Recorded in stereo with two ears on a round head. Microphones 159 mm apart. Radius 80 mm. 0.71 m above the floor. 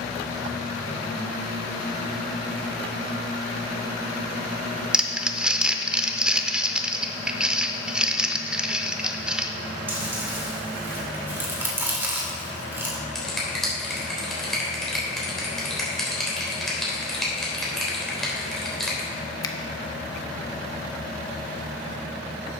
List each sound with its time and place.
4.9 s crumpling: 5° right (ahead or behind), 0.6 m
9.9 s chewing: 10° right (ahead or behind), 2 m
13.2 s a finger snap: centre (ahead or behind), 3 m
19.4 s a finger snap: 20° left (ahead or behind), 0.8 m